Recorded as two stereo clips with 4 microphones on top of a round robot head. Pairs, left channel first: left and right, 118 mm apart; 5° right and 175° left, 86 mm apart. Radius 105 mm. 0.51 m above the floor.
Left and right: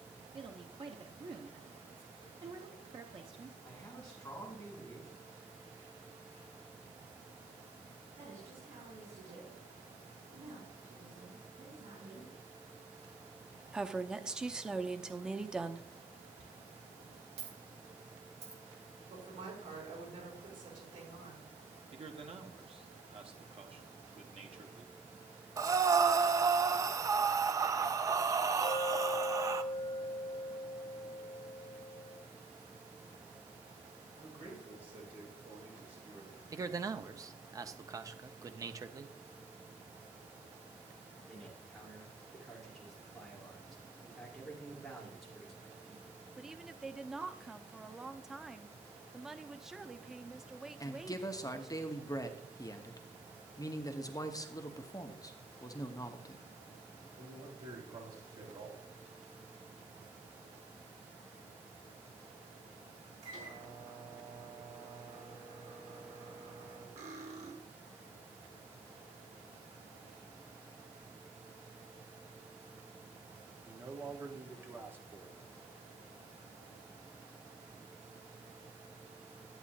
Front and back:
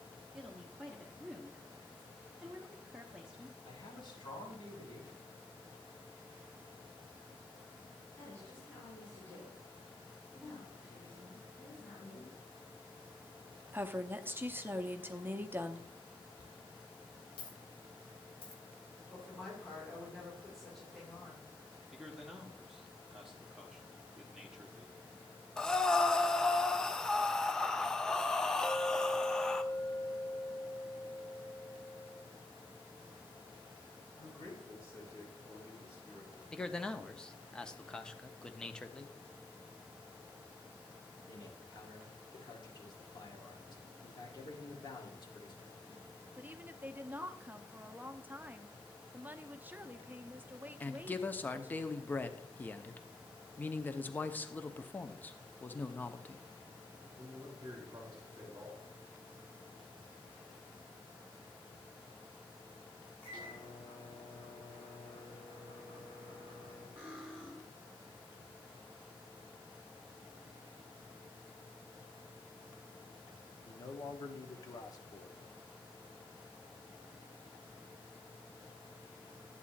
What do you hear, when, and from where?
0.3 s a woman speaking: 105° right, 0.9 m
3.6 s a man speaking: 5° left, 4.5 m
8.2 s a woman speaking: 65° right, 4 m
13.7 s a woman speaking: 165° right, 0.8 m
16.4 s a dropped coin: 45° right, 0.8 m
19.1 s a woman speaking: 90° right, 5 m
21.9 s a man speaking: 100° right, 1.1 m
25.6 s breathing: 80° right, 0.6 m
28.6 s a clink: 75° left, 0.6 m
34.2 s a man speaking: 55° right, 4.5 m
36.5 s a man speaking: 75° right, 0.7 m
41.3 s a man speaking: straight ahead, 2.5 m
46.4 s a woman speaking: 170° right, 0.7 m
50.8 s a woman speaking: 55° left, 0.8 m
57.2 s a man speaking: 120° right, 1.8 m
63.2 s a microwave: 80° right, 5.5 m
67.0 s cutlery clinking: 110° right, 1.8 m
73.7 s a man speaking: 25° right, 0.9 m